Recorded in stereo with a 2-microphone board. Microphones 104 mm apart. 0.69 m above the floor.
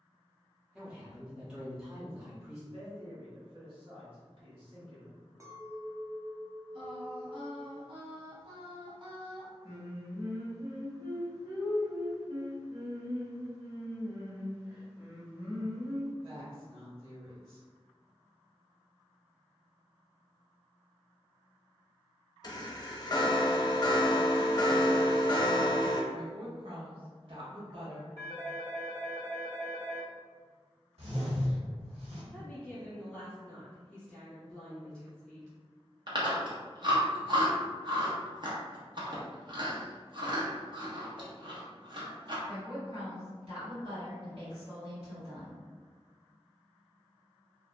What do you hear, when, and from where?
0.8 s a man speaking: 5° right (ahead or behind), 1.1 m
2.7 s a man speaking: 60° right (ahead or behind), 1.5 m
5.4 s a clink: 30° right (ahead or behind), 0.5 m
6.8 s singing: 55° right (ahead or behind), 1.0 m
9.6 s singing: 30° right (ahead or behind), 1.1 m
16.2 s a woman speaking: 60° right (ahead or behind), 2.0 m
22.4 s a chime: 40° left (ahead or behind), 0.5 m
26.1 s a woman speaking: 55° right (ahead or behind), 0.9 m
28.2 s a phone ringing: 80° right, 1.0 m
31.0 s a whoosh: 70° right (ahead or behind), 1.5 m
32.3 s a woman speaking: 10° left (ahead or behind), 1.2 m
36.1 s chewing: 45° right (ahead or behind), 0.6 m
42.5 s a woman speaking: 70° right (ahead or behind), 1.8 m